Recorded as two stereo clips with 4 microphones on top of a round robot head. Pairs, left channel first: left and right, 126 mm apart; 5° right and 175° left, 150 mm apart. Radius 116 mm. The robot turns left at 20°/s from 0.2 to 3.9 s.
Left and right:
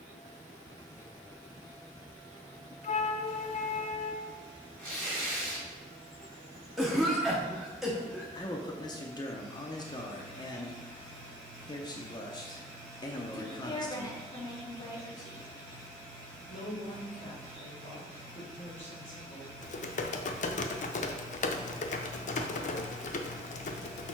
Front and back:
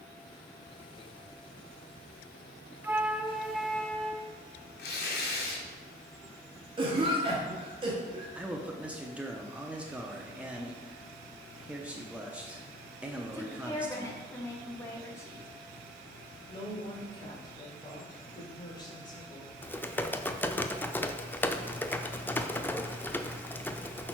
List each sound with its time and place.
2.8 s a flute: 100° left, 0.6 m; by 4.3 s 80° left, 0.6 m
4.8 s tearing paper: 10° left, 1.4 m
6.8 s a cough: straight behind, 1.3 m
8.3 s a man speaking: 100° left, 0.8 m
13.3 s a woman speaking: 55° left, 1.5 m
16.5 s a woman speaking: 55° left, 2.5 m
19.6 s typing on a keyboard: 75° left, 0.5 m